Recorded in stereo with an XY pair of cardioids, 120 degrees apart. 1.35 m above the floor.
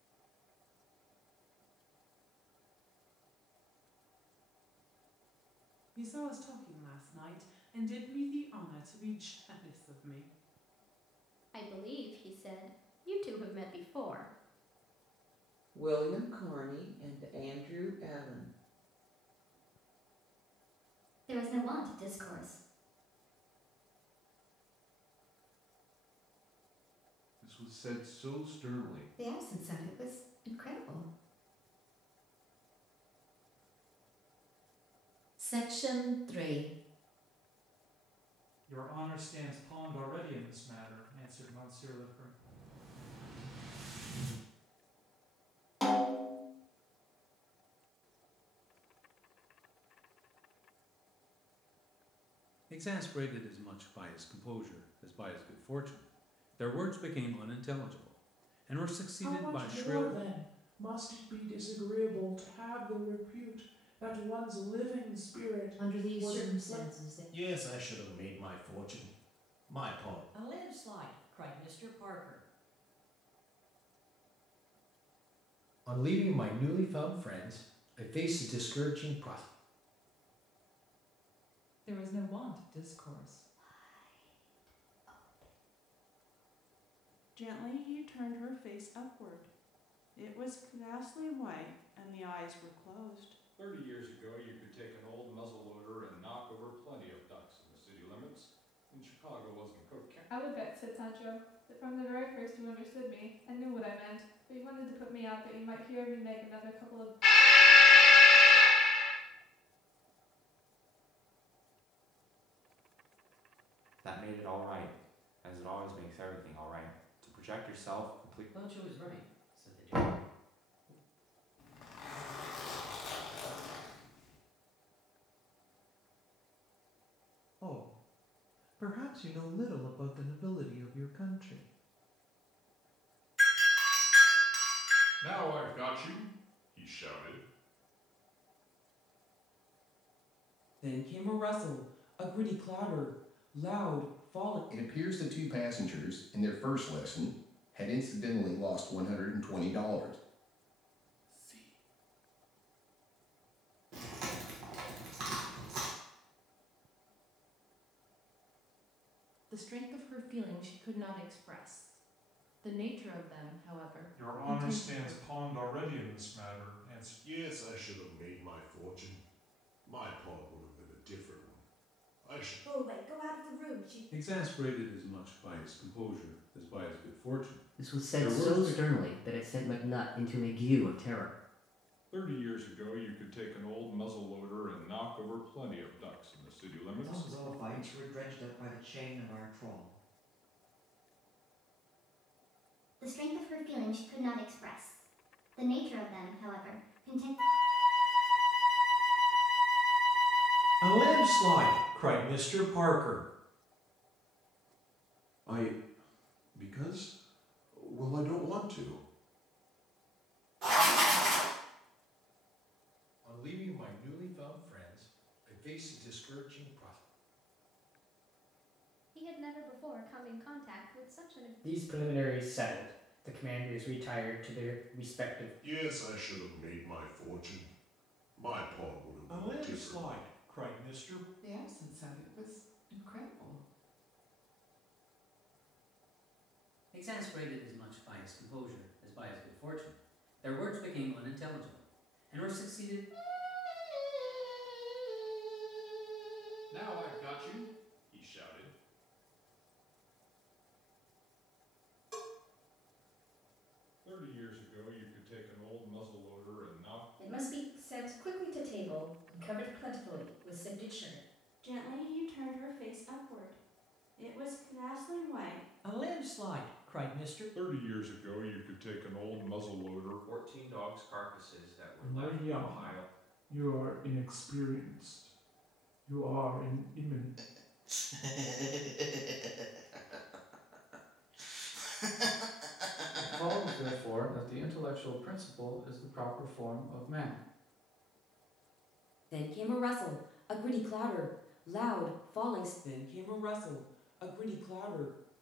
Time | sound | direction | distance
6.0 | a woman speaking | 25° right | 0.9 m
11.5 | a woman speaking | 5° left | 0.7 m
15.8 | a woman speaking | 70° right | 1.2 m
21.3 | a woman speaking | 50° right | 1.5 m
27.4 | a man speaking | 50° right | 0.7 m
29.2 | a woman speaking | 5° left | 1.0 m
35.4 | a woman speaking | 35° right | 0.9 m
38.7 | a man speaking | 55° right | 0.8 m
42.4 | an explosion | 50° right | 0.6 m
45.8 | a snare drum | straight ahead | 0.7 m
52.7 | a man speaking | straight ahead | 0.5 m
59.2 | a woman speaking | 60° right | 1.6 m
65.8 | a woman speaking | 10° left | 0.9 m
67.3 | a man speaking | 5° left | 1.1 m
70.3 | a man speaking | 60° right | 0.9 m
75.9 | a man speaking | 10° right | 0.6 m
81.9 | a woman speaking | 20° left | 0.9 m
83.6 | whispering | 20° right | 1.7 m
87.4 | a woman speaking | 60° left | 0.5 m
93.6 | a man speaking | 30° right | 1.6 m
100.3 | a woman speaking | 65° left | 1.1 m
107.2 | an alarm | 50° left | 0.6 m
114.0 | a man speaking | 70° right | 0.7 m
118.5 | a man speaking | 20° right | 1.5 m
119.9 | knocking | 30° right | 0.9 m
121.6 | a zipper | 60° left | 0.6 m
127.6 | a woman speaking | 5° left | 0.5 m
133.4 | a doorbell | straight ahead | 1.1 m
135.2 | a man speaking | 15° right | 1.3 m
140.8 | a woman speaking | 50° left | 0.9 m
144.7 | a man speaking | 35° left | 0.9 m
150.9 | whispering | 25° right | 0.6 m
153.9 | chewing | 65° right | 0.9 m
159.5 | a woman speaking | 35° right | 0.8 m
164.2 | a man speaking | 70° right | 1.9 m
167.2 | a man speaking | 70° right | 1.6 m
172.7 | a woman speaking | 55° right | 2.0 m
174.1 | a man speaking | 45° left | 0.8 m
177.8 | a man speaking | 25° left | 0.5 m
182.1 | a man speaking | 25° left | 0.8 m
187.0 | a man speaking | 55° right | 1.0 m
193.0 | a woman speaking | 65° right | 1.0 m
197.4 | a flute | straight ahead | 0.6 m
200.8 | a man speaking | 55° right | 1.0 m
205.5 | a man speaking | 20° right | 1.0 m
210.6 | writing | 60° right | 1.9 m
213.2 | a man speaking | 50° right | 1.7 m
219.2 | a woman speaking | 20° right | 1.0 m
221.6 | a man speaking | 10° right | 0.6 m
225.6 | a man speaking | 40° right | 1.5 m
229.3 | a man speaking | 35° right | 1.1 m
231.4 | a woman speaking | 25° right | 2.0 m
236.9 | a man speaking | 25° right | 1.7 m
243.1 | singing | 5° right | 1.1 m
246.7 | a man speaking | 20° right | 1.2 m
252.1 | a bell | 35° right | 1.6 m
254.1 | a man speaking | 45° right | 1.7 m
257.2 | a woman speaking | 45° right | 1.8 m
261.6 | a woman speaking | 35° right | 1.7 m
265.8 | a man speaking | straight ahead | 0.8 m
267.6 | a man speaking | straight ahead | 0.7 m
270.3 | a man speaking | 55° right | 1.6 m
272.0 | a woman speaking | 70° right | 1.8 m
277.4 | laughter | 30° right | 0.8 m
283.2 | a man speaking | 40° right | 1.8 m
289.3 | a woman speaking | 50° left | 0.7 m
292.8 | a woman speaking | 60° left | 0.8 m